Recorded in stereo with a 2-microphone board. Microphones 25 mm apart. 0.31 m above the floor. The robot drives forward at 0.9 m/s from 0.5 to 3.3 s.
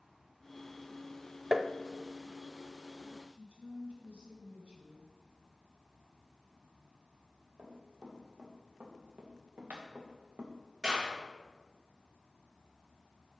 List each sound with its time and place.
1.5 s tapping: 25° right (ahead or behind), 0.5 m
3.3 s a woman speaking: 60° right (ahead or behind), 3.5 m
7.6 s running footsteps: 85° right, 4 m; by 10.5 s 80° right, 1.7 m
10.8 s a clap: 35° right (ahead or behind), 5 m